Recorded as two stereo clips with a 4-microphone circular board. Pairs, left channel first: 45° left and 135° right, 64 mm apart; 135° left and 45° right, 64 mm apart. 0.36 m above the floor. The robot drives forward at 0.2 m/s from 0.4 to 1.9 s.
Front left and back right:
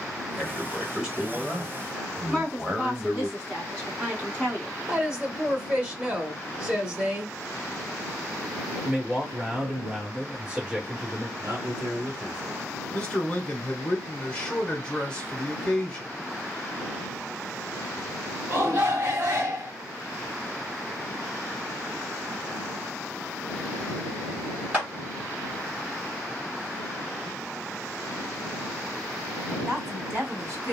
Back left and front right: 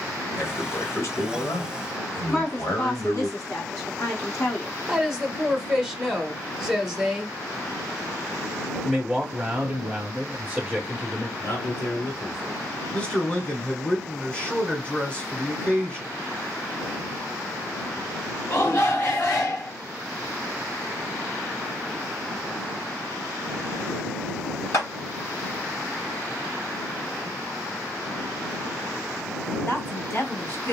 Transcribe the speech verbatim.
After breakfast, Luana? Martha's the boss of this establishment, I can tell you. How does the poor fish know, says they? You may walk round and round it and subject him to the not what they're looking for. Mister Lincoln had written a short address for the occasion. Oh, no, that's a devilish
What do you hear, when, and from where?
0.4 s a man speaking: 150° left, 1.1 m; by 3.3 s 160° left, 1.4 m
2.3 s a woman speaking: 155° left, 1.8 m
4.9 s a woman speaking: 120° right, 0.9 m
8.8 s a man speaking: 90° right, 1.5 m
11.4 s a man speaking: straight behind, 2 m
12.9 s a man speaking: 100° left, 1.1 m
18.5 s a shout: straight behind, 2.5 m
24.7 s a clap: 160° left, 2 m
29.7 s a woman speaking: 170° right, 2.5 m